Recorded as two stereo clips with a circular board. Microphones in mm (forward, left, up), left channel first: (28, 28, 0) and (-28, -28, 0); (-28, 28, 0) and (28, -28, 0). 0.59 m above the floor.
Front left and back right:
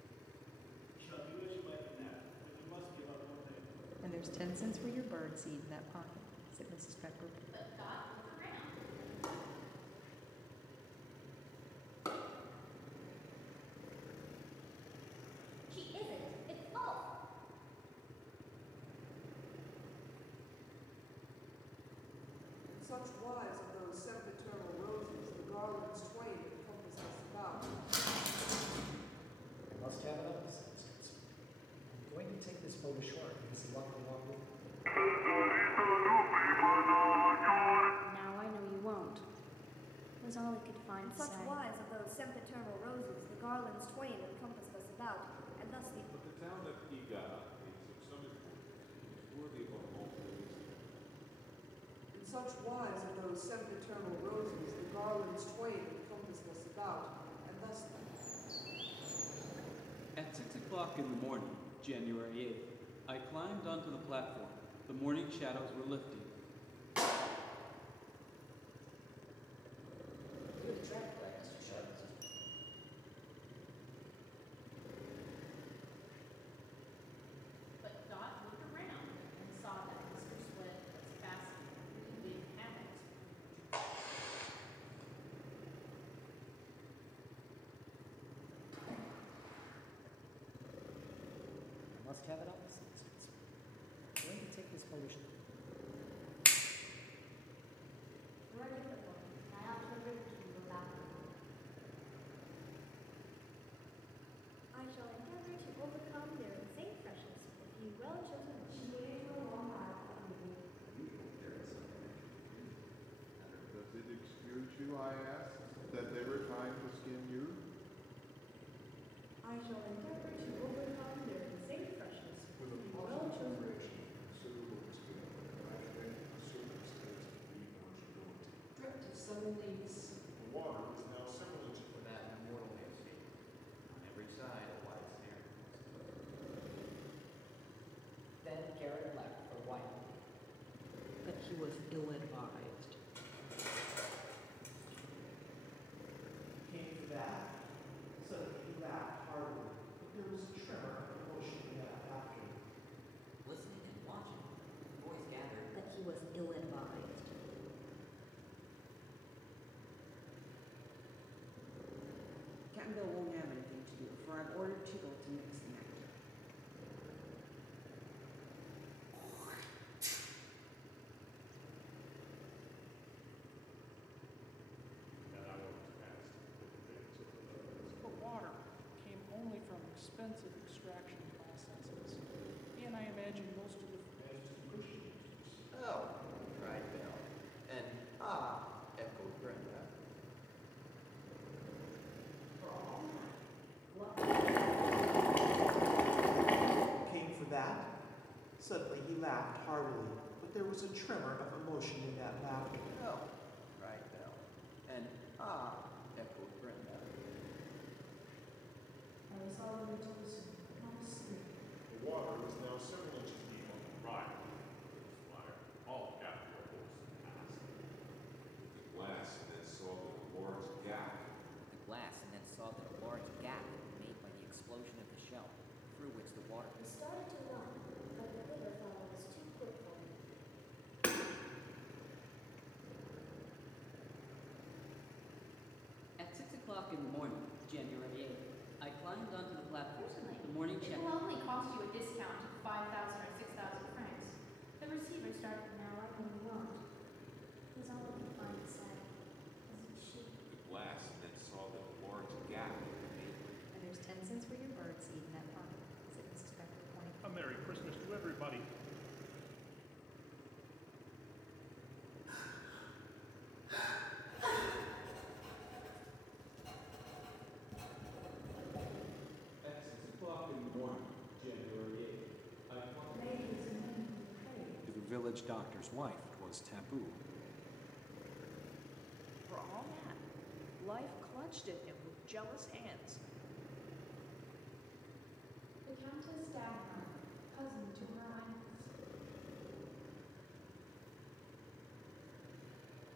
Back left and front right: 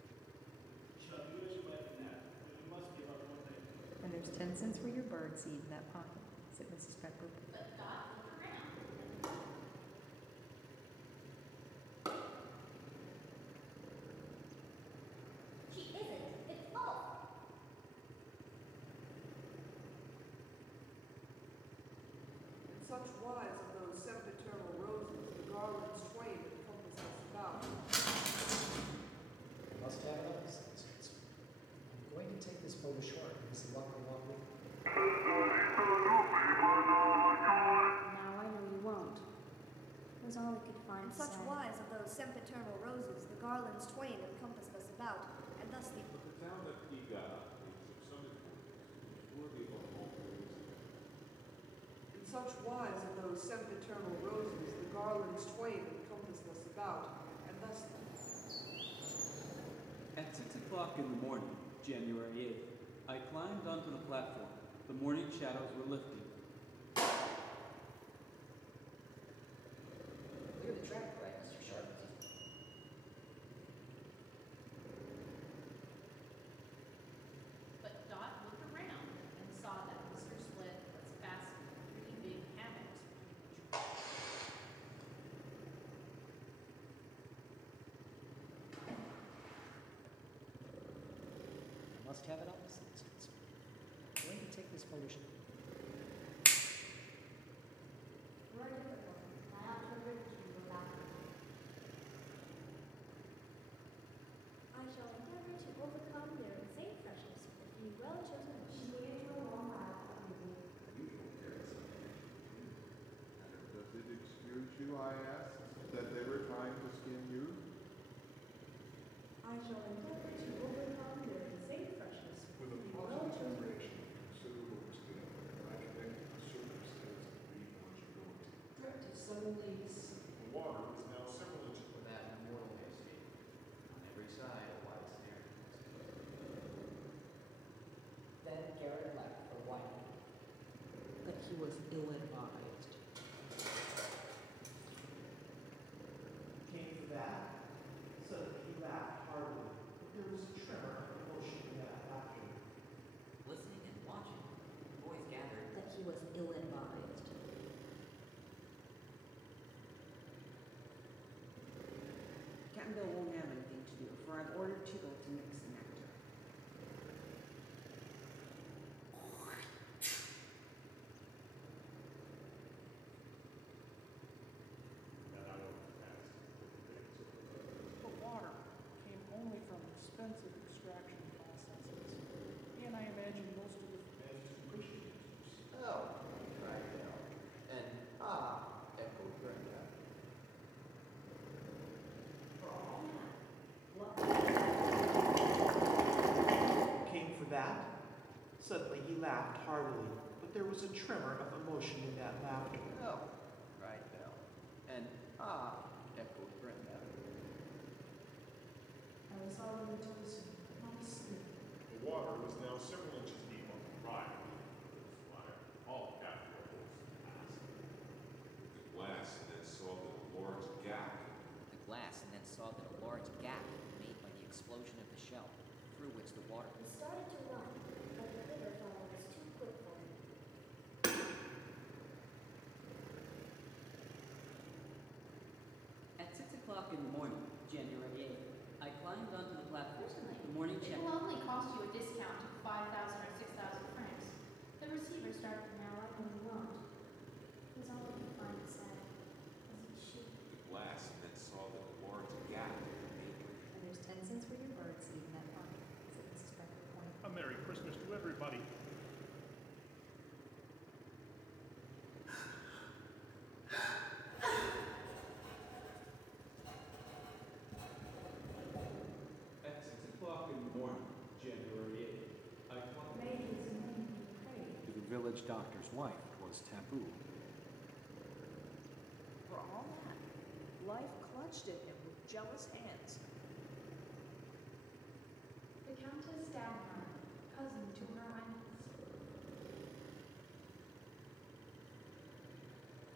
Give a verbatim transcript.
You shall do as you like in that, but you must give up one thing. And there's ten cents for your bird seed in that pocket, said Missus Pepper. But Dot, look around. She isn't. It's false. Such wise of those sempiternal roses, the garlands twain that compass us about. I must have another sentence. I'm going to take this photo short, Miss Waka Waka. Now I know you won't. Was all I could find to Such say. wise of those sempiternal roses, the garlands twain encompassed us about, and thus the... But the town of Iga is of some importance, is worthy of all praise. In such wise of those sempiternal roses, the garlands twain encompassed us about, and thus the... At six o'clock in the morning, January eighth, I climbed onto the platform. The morning shadows were lifting. You're the traffic light, Mister Sharpton. But Dot looked around and saw that Mister Sled was fastened in three big hammocks. I must have it on this instance. I'm going to take this photo shot. I shall endeavor to overcome their insane freshness with a few well-chosen words. She gave a long while of reading. Usual careless information. And does it excuse you, I asked, that they were trying to skin you? I shall endeavor to overcome their insane freshness with a well-chosen words. Considerable skill, imagining a circumstance of rewatchability. Drift of sudden leads. The water is now several inches from that immortal landscape. On every side, a wide snare. Then Garrett left for Wyoming. But he was ill-advised. Came to that, so he laughed hardly. But there was a tremor of emotion in that laughter. Listening and watching, the boys gathered that he was ill-advised. Captain Bill won't have anything to do, for I've ordered Tiggle to mix the nectar. That I won't pass. The water came only from expensive extraction processes, and I imagine most of the fans to Christians. Oh, cried Bill, and ah, echoed Brenda. Came for that. Suddenly he laughed heartily, but there was a tremor of emotion in that laughter. Oh, cried Belle, and ah, echoed Brenda. I was already toasted, not asleep. The water was now several inches deep on the right of the flyer. All got their horses passed. The glass and then saw that a large gap. The glass and then saw that a large gap made by the explosion of the shell, through which the water... He started to run, but the river flow was too quick for him. At six o'clock in the morning, January eighth, I climbed onto the platform. Personally, the morning check. It will only cost you a discount of five thousand or six thousand francs. The receiver started now, I only want. It was all I could find to say. As he should. The glass and then saw that a large gap made. And there's ten cents for your bird seed in that pocket, said Missus Pepper Point. A Merry Christmas to everybody. At six o'clock in the morning, January eighth, I climbed to the village doctor's wife. It was taboo. For all that, life clutched at him with jealous hands. The Countess Dagmar, cousin to her Highness.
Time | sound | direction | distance
0.9 | a man speaking | 25° right | 5 m
4.0 | a woman speaking | 160° left | 0.7 m
7.5 | a woman speaking | 75° right | 5 m
9.2 | chopping | 5° right | 2 m
15.7 | a woman speaking | 65° right | 1.4 m
22.7 | a woman speaking | 15° left | 1.5 m
27.0 | a cupboard door | 145° right | 2.5 m
29.7 | a man speaking | 110° left | 2 m
34.9 | singing | 55° right | 0.6 m
38.0 | a woman speaking | 140° left | 1.0 m
41.0 | a woman speaking | 35° left | 0.9 m
46.1 | a man speaking | 140° left | 1.1 m
52.1 | a woman speaking | 120° right | 1.6 m
58.0 | a bird | 60° right | 1.2 m
60.2 | a man speaking | 115° left | 0.8 m
67.0 | a clap | 150° left | 4 m
70.6 | a man speaking | 70° left | 2.5 m
72.2 | a clink | 5° right | 2.5 m
77.8 | a woman speaking | 50° left | 1.3 m
83.7 | a crack | 105° left | 1.9 m
88.7 | a splash | 130° right | 5 m
92.0 | a man speaking | 65° left | 0.7 m
94.2 | a clap | 90° left | 0.9 m
98.5 | a woman speaking | 55° right | 5 m
104.7 | a woman speaking | 160° left | 1.6 m
108.7 | a woman speaking | 80° right | 4.5 m
110.8 | a man speaking | straight behind | 4 m
113.7 | a man speaking | 155° left | 0.9 m
119.4 | a woman speaking | 75° right | 2.5 m
122.6 | a man speaking | 70° left | 2 m
128.8 | a woman speaking | 50° right | 5 m
130.4 | a man speaking | 100° right | 3 m
131.9 | a man speaking | 105° left | 2 m
138.4 | a man speaking | 50° right | 3 m
141.2 | a woman speaking | 30° right | 1.2 m
143.2 | cutlery clinking | 15° right | 1.0 m
146.6 | a man speaking | 65° right | 3 m
153.4 | a man speaking | 100° right | 2 m
155.7 | a woman speaking | 100° left | 1.5 m
162.7 | a woman speaking | 170° right | 0.8 m
169.1 | throat clearing | 165° right | 1.3 m
175.2 | a man speaking | 40° right | 1.1 m
178.0 | a woman speaking | 140° left | 1.0 m
184.2 | a man speaking | 10° left | 2.5 m
185.7 | a woman speaking | 40° right | 1.6 m
192.6 | a woman speaking | 160° right | 2.5 m
194.2 | boiling | 15° right | 0.9 m
197.0 | a man speaking | 20° left | 1.4 m
202.9 | a woman speaking | 70° left | 0.9 m
209.3 | a woman speaking | 135° right | 4.5 m
211.9 | a man speaking | 125° right | 2.5 m
214.0 | a man speaking | 115° left | 1.4 m
218.6 | a man speaking | 140° right | 1.8 m
221.6 | a man speaking | 155° right | 0.6 m
226.8 | a woman speaking | 20° left | 2 m
231.0 | hammering | 25° right | 1.4 m
236.2 | a man speaking | 20° right | 1.0 m
240.0 | a woman speaking | 160° left | 3 m
245.7 | a woman speaking | 170° left | 3 m
250.4 | a man speaking | 75° right | 1.4 m
253.7 | a woman speaking | 55° right | 1.3 m
257.2 | a man speaking | 165° right | 0.6 m
262.3 | crying | 150° right | 5 m
264.3 | writing | 135° left | 4 m
269.6 | a man speaking | 130° right | 1.6 m
273.1 | a woman speaking | 5° left | 2 m
274.9 | a man speaking | 55° right | 0.6 m
279.5 | a woman speaking | 150° left | 0.8 m
285.9 | a woman speaking | 150° right | 3 m